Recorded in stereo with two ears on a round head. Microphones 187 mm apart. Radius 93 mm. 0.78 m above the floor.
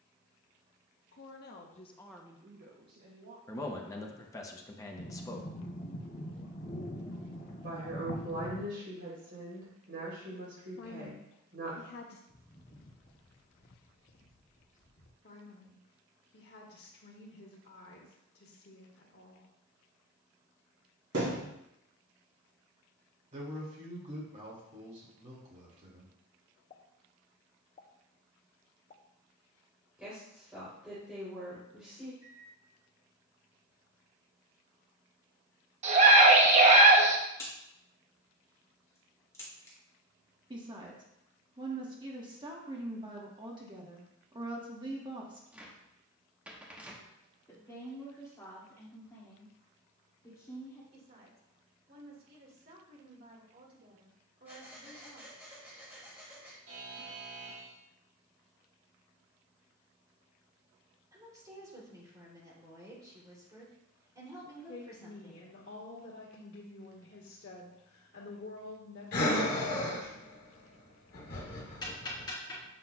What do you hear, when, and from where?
1.1 s a woman speaking: 60° left (ahead or behind), 1.3 m; by 3.4 s 65° right (ahead or behind), 1.5 m
3.5 s a man speaking: 15° left (ahead or behind), 0.8 m
5.0 s breathing: 60° left (ahead or behind), 2 m
7.6 s a woman speaking: 60° right (ahead or behind), 3 m
10.8 s a woman speaking: 50° left (ahead or behind), 0.6 m
12.3 s footsteps: 15° left (ahead or behind), 1.5 m; by 15.1 s 35° left (ahead or behind), 1.3 m
15.2 s a woman speaking: 50° left (ahead or behind), 1.4 m
21.1 s a thud: 60° right (ahead or behind), 3 m
23.3 s a man speaking: 40° right (ahead or behind), 2.5 m
26.7 s a pop: 35° left (ahead or behind), 0.6 m
30.0 s a woman speaking: 5° right (ahead or behind), 3 m
32.2 s a microwave: 20° right (ahead or behind), 3.5 m
35.8 s a scream: 35° right (ahead or behind), 0.8 m
37.4 s a crack: 15° left (ahead or behind), 2 m
40.5 s a woman speaking: 25° right (ahead or behind), 1.1 m
45.5 s a cupboard door: 5° right (ahead or behind), 1.0 m
47.5 s a woman speaking: 15° left (ahead or behind), 1.9 m
50.9 s a woman speaking: 50° right (ahead or behind), 2 m
54.5 s breathing: 10° right (ahead or behind), 3 m
56.7 s a buzzer: 60° right (ahead or behind), 1.8 m
61.1 s a woman speaking: 20° right (ahead or behind), 3 m
64.7 s a woman speaking: 60° left (ahead or behind), 1.5 m
69.1 s breathing: 55° left (ahead or behind), 1.8 m
71.8 s ticking: 20° left (ahead or behind), 3 m